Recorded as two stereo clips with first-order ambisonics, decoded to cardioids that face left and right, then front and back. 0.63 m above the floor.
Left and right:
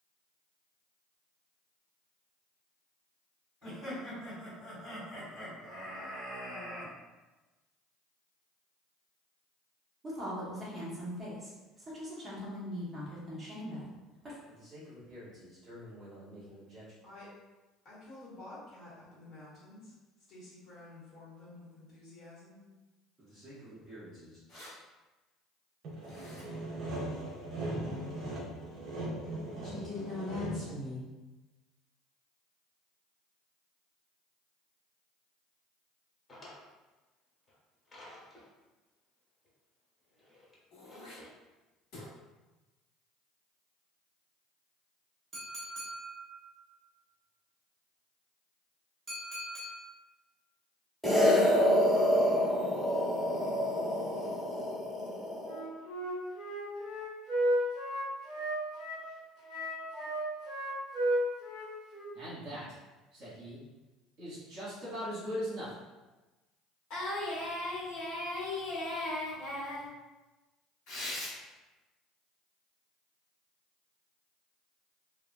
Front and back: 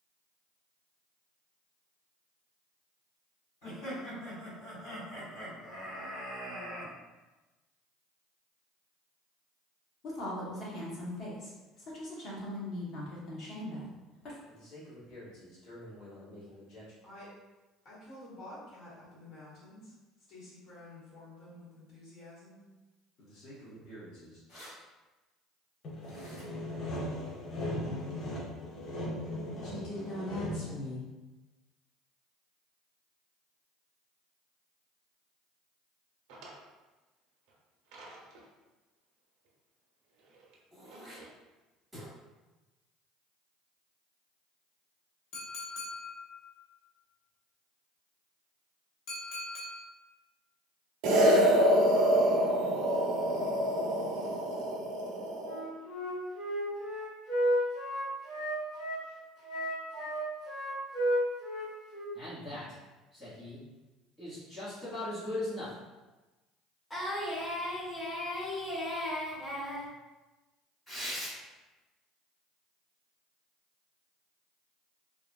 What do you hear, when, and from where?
3.6 s laughter: 10° left, 1.8 m
10.0 s a woman speaking: 25° right, 0.8 m
14.5 s a man speaking: 20° right, 1.2 m
17.0 s a woman speaking: 40° left, 1.2 m
23.2 s a man speaking: 15° right, 0.7 m
24.5 s keys jangling: 30° left, 1.4 m
25.8 s sawing: 55° right, 0.5 m
29.6 s a woman speaking: 5° left, 1.6 m
36.3 s a drawer: 165° left, 0.6 m
40.7 s throat clearing: 95° left, 1.1 m
45.3 s a clink: 15° right, 0.7 m
51.0 s an explosion: straight behind, 0.6 m
55.5 s a flute: 50° left, 1.1 m
62.1 s a man speaking: 70° right, 1.1 m
66.9 s singing: 70° left, 1.2 m
70.9 s tearing paper: 70° left, 1.5 m